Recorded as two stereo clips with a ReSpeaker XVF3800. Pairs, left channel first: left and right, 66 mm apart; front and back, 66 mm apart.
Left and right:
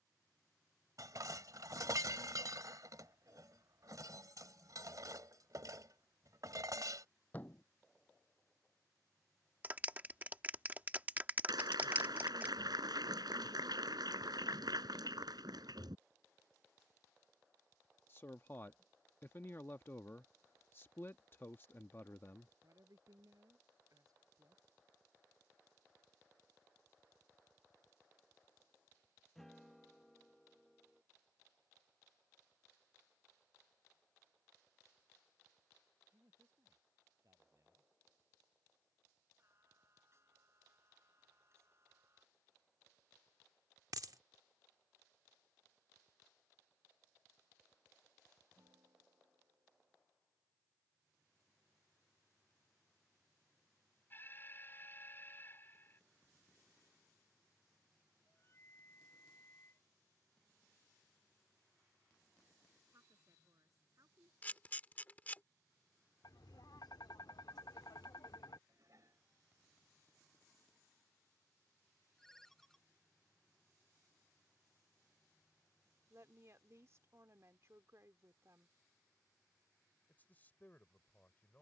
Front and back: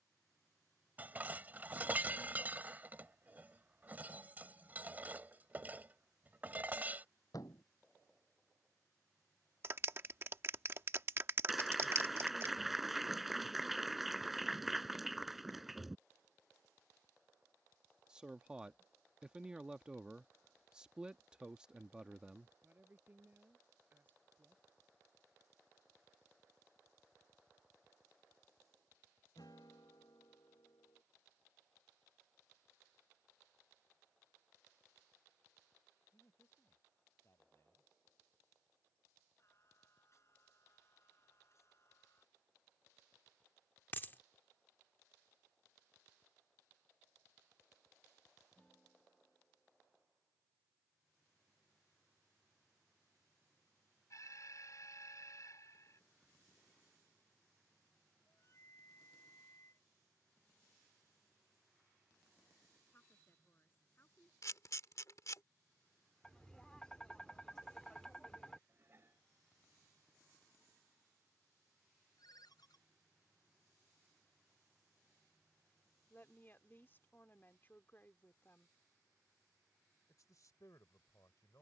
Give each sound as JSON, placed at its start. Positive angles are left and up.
{"t": 1.0, "sound": "dishes clattering", "azimuth_deg": -115}
{"t": 7.3, "sound": "a thud", "azimuth_deg": 25}
{"t": 9.6, "sound": "a clap", "azimuth_deg": -145}
{"t": 11.5, "sound": "a clap", "azimuth_deg": -95}
{"t": 18.1, "sound": "a man speaking", "azimuth_deg": 115}
{"t": 22.6, "sound": "a woman speaking", "azimuth_deg": -120}
{"t": 29.4, "sound": "a guitar", "azimuth_deg": 0}
{"t": 36.1, "sound": "a man speaking", "azimuth_deg": -45}
{"t": 39.4, "sound": "singing", "azimuth_deg": -45}
{"t": 43.9, "sound": "a dropped coin", "azimuth_deg": -60}
{"t": 48.5, "sound": "a guitar", "azimuth_deg": -70}
{"t": 54.1, "sound": "an alarm", "azimuth_deg": 30}
{"t": 58.3, "sound": "a flute", "azimuth_deg": 40}
{"t": 62.9, "sound": "a woman speaking", "azimuth_deg": -55}
{"t": 64.4, "sound": "a camera shutter", "azimuth_deg": 25}
{"t": 66.2, "sound": "tapping", "azimuth_deg": 75}
{"t": 68.7, "sound": "dishes clattering", "azimuth_deg": -125}
{"t": 72.2, "sound": "a ringtone", "azimuth_deg": 5}
{"t": 76.1, "sound": "a woman speaking", "azimuth_deg": -55}
{"t": 80.1, "sound": "a man speaking", "azimuth_deg": 25}